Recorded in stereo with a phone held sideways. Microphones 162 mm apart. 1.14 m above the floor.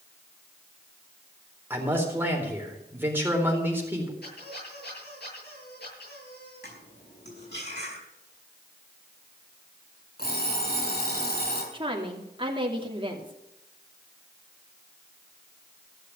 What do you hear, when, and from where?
1.7 s a man speaking: 10° right (ahead or behind), 4 m
4.2 s a squeak: 80° left, 9.5 m
6.6 s cutlery clinking: 85° left, 5 m
10.2 s an alarm clock: 65° left (ahead or behind), 7 m
11.7 s a woman speaking: 30° right (ahead or behind), 2.5 m